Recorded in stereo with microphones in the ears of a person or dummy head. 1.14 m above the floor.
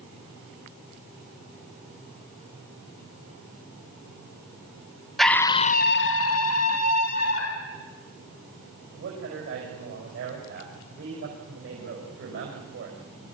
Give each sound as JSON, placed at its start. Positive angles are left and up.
{"t": 5.2, "sound": "a scream", "side_deg": 0, "distance_m": 0.6}
{"t": 8.9, "sound": "a man speaking", "side_deg": -70, "distance_m": 5.0}